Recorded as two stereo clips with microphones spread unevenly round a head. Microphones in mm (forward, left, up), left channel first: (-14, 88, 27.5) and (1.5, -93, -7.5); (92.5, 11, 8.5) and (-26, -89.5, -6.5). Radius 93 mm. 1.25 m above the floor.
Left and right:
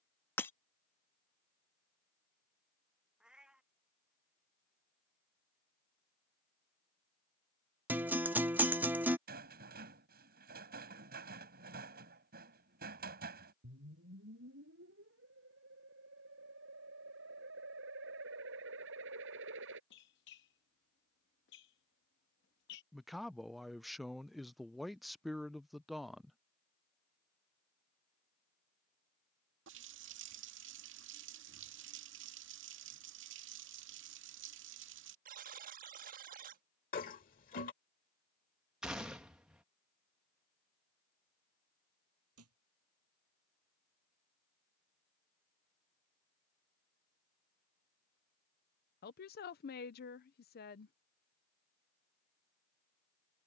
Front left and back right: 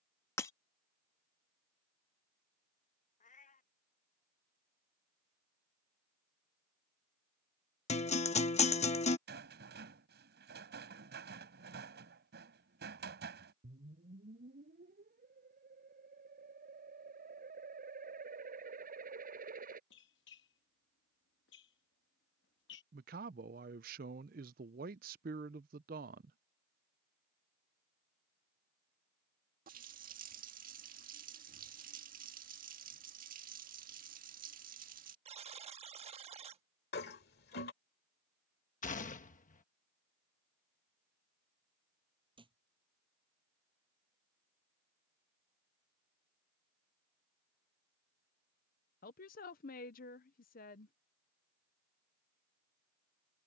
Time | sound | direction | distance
0.4 | breaking glass | 65° left | ?
3.2 | a cat meowing | straight ahead | ?
7.9 | a guitar | straight ahead | ?
9.3 | a rattle | 125° right | ?
13.6 | a whoosh | 110° right | ?
19.9 | a squeak | 65° left | ?
22.9 | a man speaking | 170° right | ?
29.7 | a running tap | 110° right | ?
35.2 | a buzzer | 115° right | ?
36.9 | a toilet flushing | 55° left | ?
38.8 | a gunshot | straight ahead | ?
42.4 | a thud | 80° right | ?
49.0 | a woman speaking | 60° left | ?